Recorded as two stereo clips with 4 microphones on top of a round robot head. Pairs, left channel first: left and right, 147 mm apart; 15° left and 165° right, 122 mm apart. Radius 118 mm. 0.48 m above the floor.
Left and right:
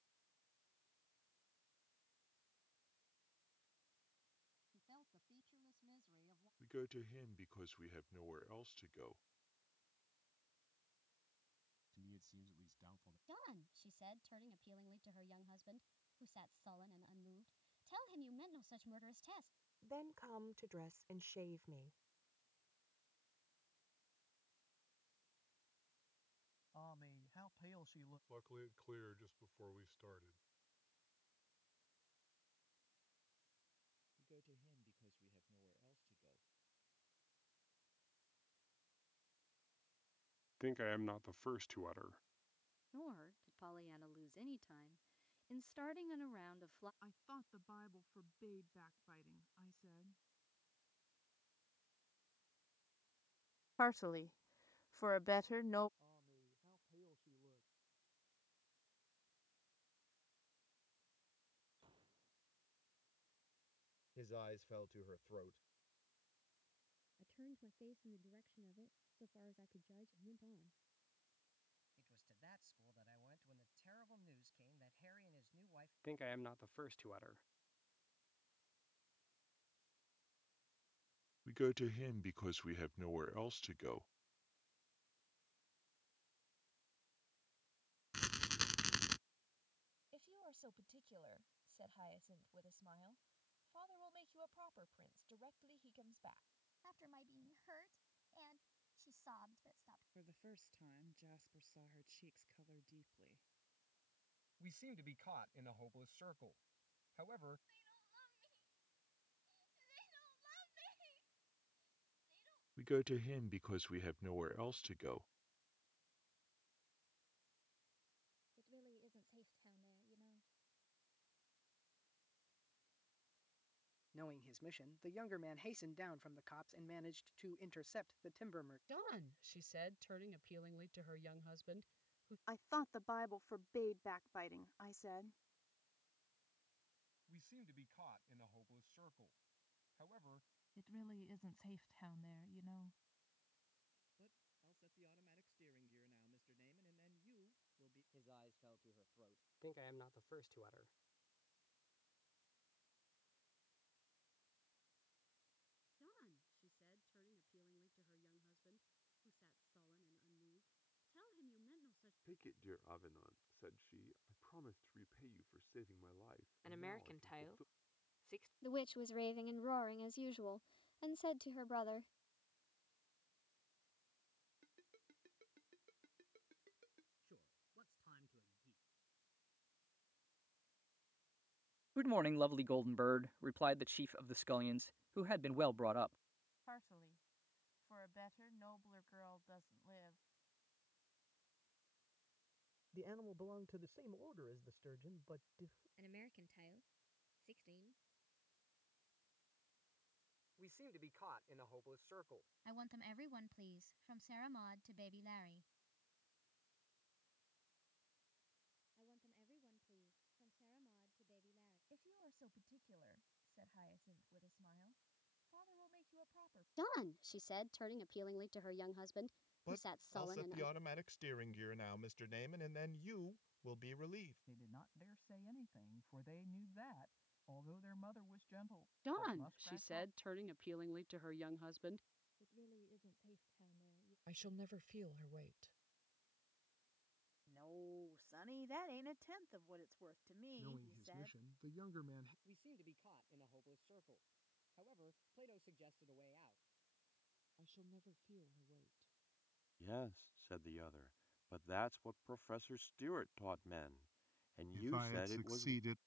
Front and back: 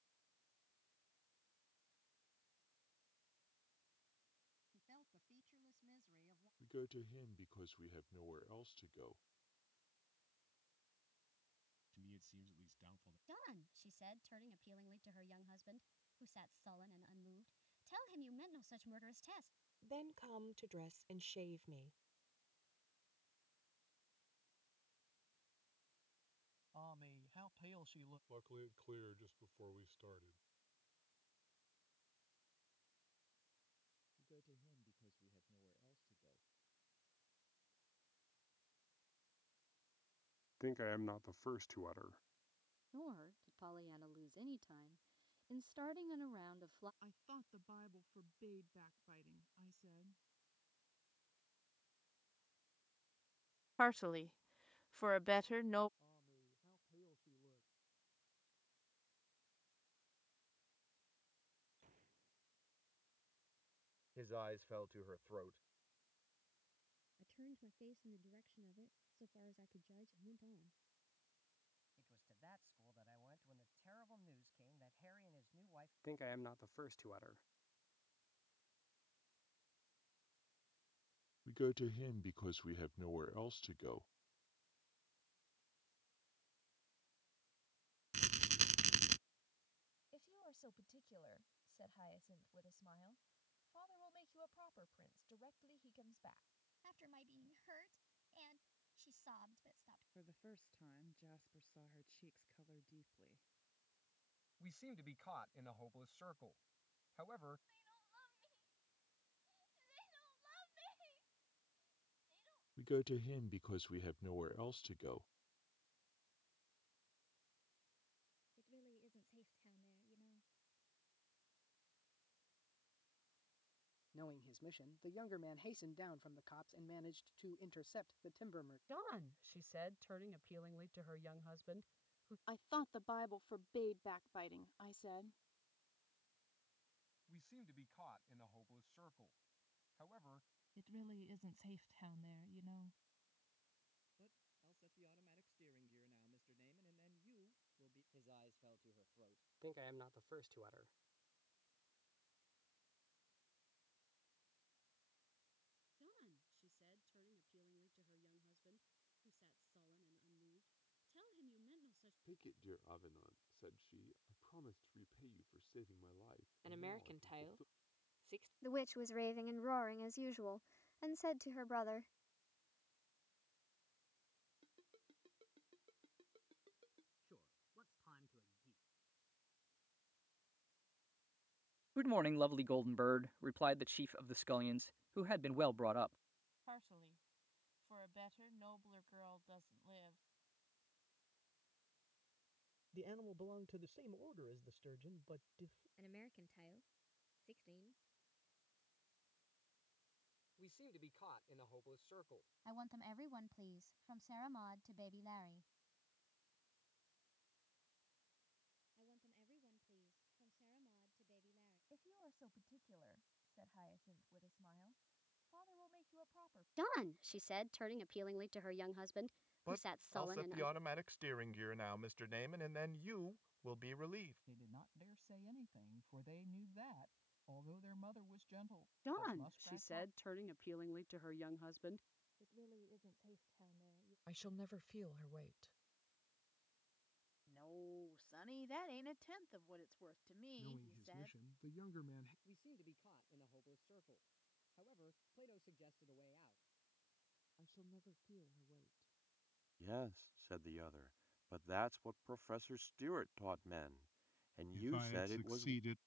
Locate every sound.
4.7 s a woman speaking: 150° right
6.6 s a man speaking: 10° left
11.9 s a man speaking: 155° right
13.3 s a woman speaking: 145° right
19.8 s a woman speaking: 160° right
26.7 s a man speaking: 160° left
28.3 s a man speaking: straight behind
34.2 s a man speaking: 50° right
40.6 s a man speaking: 10° left
42.9 s a woman speaking: 170° left
47.0 s a woman speaking: 175° left
53.8 s a woman speaking: 90° left
56.0 s a man speaking: 45° right
61.8 s a gunshot: 150° right
64.2 s a man speaking: 120° left
67.2 s a woman speaking: 170° right
72.0 s a man speaking: 90° right
76.0 s a man speaking: 20° left
81.5 s a man speaking: straight ahead
88.1 s a rattle: straight behind
90.1 s a woman speaking: 40° right
96.8 s a woman speaking: 160° right
100.2 s a woman speaking: 70° right
104.6 s a man speaking: 75° right
107.7 s crying: 85° right
112.8 s a man speaking: 10° right
118.6 s a woman speaking: 30° right
124.1 s a man speaking: 5° left
128.9 s a woman speaking: 95° right
132.5 s a woman speaking: 30° left
137.3 s a man speaking: 75° right
140.8 s a woman speaking: 175° left
144.2 s a man speaking: 130° right
148.1 s a man speaking: 170° right
149.6 s a man speaking: 150° left
156.0 s a woman speaking: 170° left
162.2 s a man speaking: 20° left
166.6 s a woman speaking: 175° left
168.6 s a woman speaking: 65° left
174.6 s a ringtone: 115° right
177.2 s a man speaking: 85° right
182.0 s a man speaking: 135° right
186.7 s a woman speaking: 165° left
192.9 s a man speaking: 160° right
196.0 s a woman speaking: 75° right
200.6 s a man speaking: 20° right
202.7 s a woman speaking: 100° right
209.0 s a woman speaking: 175° right
211.9 s a woman speaking: 85° right
216.8 s a woman speaking: 115° left
219.7 s a man speaking: 120° left
224.5 s a woman speaking: 170° left
229.1 s a woman speaking: 20° right
232.4 s a woman speaking: 140° left
234.3 s a woman speaking: 75° right
237.5 s a woman speaking: 50° right
240.6 s a man speaking: 35° right
242.4 s a man speaking: 40° right
247.6 s a woman speaking: 55° right
249.8 s a man speaking: 145° left
254.7 s a man speaking: 25° right